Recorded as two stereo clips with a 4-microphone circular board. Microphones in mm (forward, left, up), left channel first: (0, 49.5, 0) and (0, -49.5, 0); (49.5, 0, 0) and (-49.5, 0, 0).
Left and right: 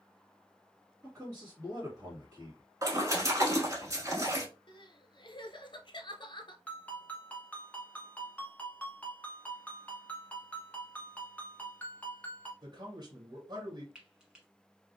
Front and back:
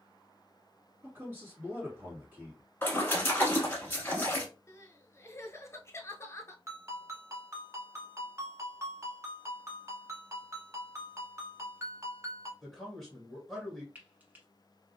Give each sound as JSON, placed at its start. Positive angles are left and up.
{"t": 1.0, "sound": "a man speaking", "azimuth_deg": -125, "distance_m": 1.8}
{"t": 2.8, "sound": "a splash", "azimuth_deg": -55, "distance_m": 1.0}
{"t": 4.7, "sound": "crying", "azimuth_deg": 60, "distance_m": 0.5}
{"t": 6.7, "sound": "a ringtone", "azimuth_deg": 150, "distance_m": 1.1}
{"t": 12.6, "sound": "a man speaking", "azimuth_deg": -85, "distance_m": 1.9}
{"t": 13.9, "sound": "frying", "azimuth_deg": -155, "distance_m": 1.0}